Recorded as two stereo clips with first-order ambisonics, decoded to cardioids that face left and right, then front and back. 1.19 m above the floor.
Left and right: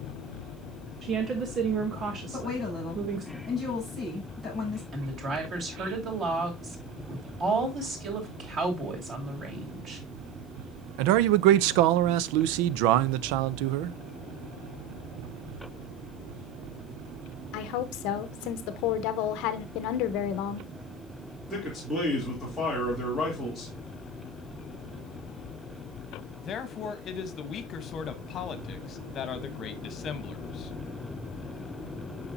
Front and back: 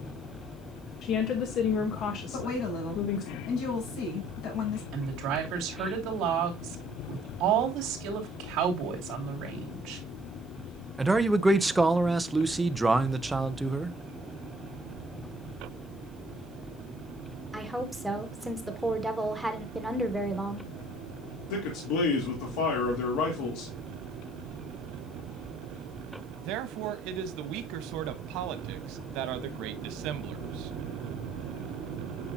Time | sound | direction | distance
1.0 | a woman speaking | 40° right | 0.9 m
2.3 | a woman speaking | 15° right | 6 m
4.9 | a woman speaking | 145° right | 2.5 m
11.0 | a man speaking | 95° right | 0.5 m
17.5 | a woman speaking | 95° left | 0.8 m
21.5 | a man speaking | 5° right | 2.5 m
26.4 | a man speaking | 150° left | 1.0 m